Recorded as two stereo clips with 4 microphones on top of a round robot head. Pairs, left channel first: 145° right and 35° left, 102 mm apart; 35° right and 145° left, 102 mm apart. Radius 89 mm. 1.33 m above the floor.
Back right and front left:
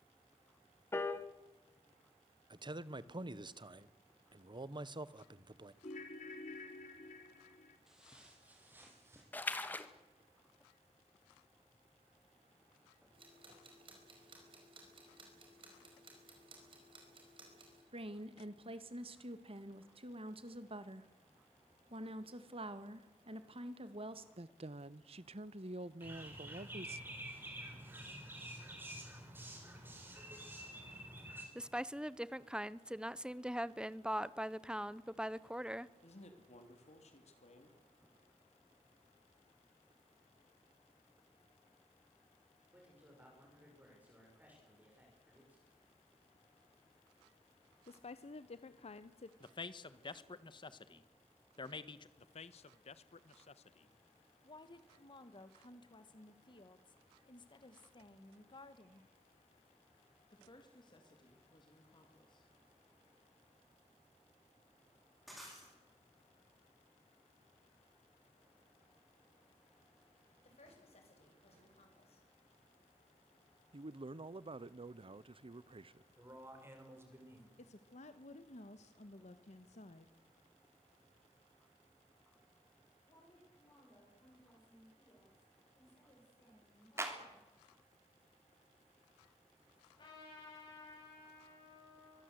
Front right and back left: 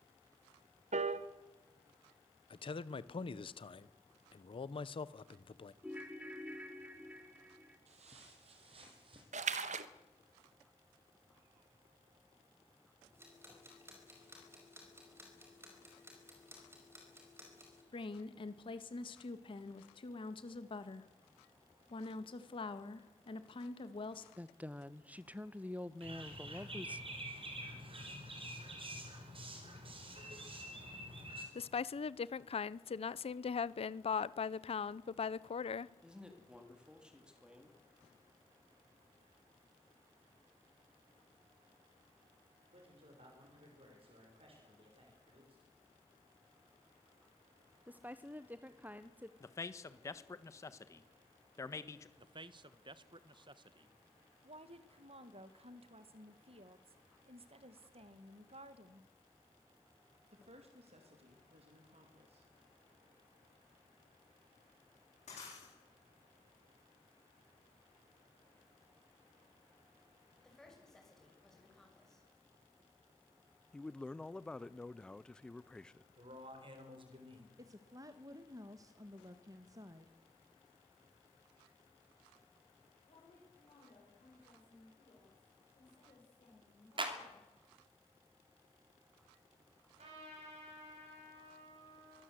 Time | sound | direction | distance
0.9 | a piano | 145° left | 1.2 m
2.5 | a man speaking | 5° right | 1.2 m
5.8 | a ringtone | 135° right | 1.7 m
7.9 | footsteps | 120° left | 3 m
9.3 | a splash | 140° left | 1.1 m
13.1 | ticking | 75° left | 5 m
17.9 | a woman speaking | 5° left | 1.9 m
24.4 | a woman speaking | 65° left | 0.7 m
26.0 | a bird | 105° left | 4.5 m
31.6 | a woman speaking | 45° right | 0.9 m
36.0 | a man speaking | 135° right | 2.5 m
42.7 | a man speaking | 110° left | 6 m
47.9 | a woman speaking | 140° right | 0.8 m
49.4 | a man speaking | 100° right | 1.2 m
52.2 | a man speaking | 170° right | 1.0 m
54.4 | a woman speaking | 170° left | 1.8 m
60.3 | a woman speaking | 170° left | 2.5 m
65.3 | breaking glass | 55° right | 10 m
70.4 | a woman speaking | 120° right | 6 m
73.7 | a man speaking | 45° left | 0.8 m
76.2 | a man speaking | 105° left | 4 m
77.6 | a woman speaking | 155° right | 1.1 m
83.0 | a woman speaking | 85° right | 6.5 m
87.0 | a clap | 100° left | 3 m
90.0 | a trumpet | 170° left | 9 m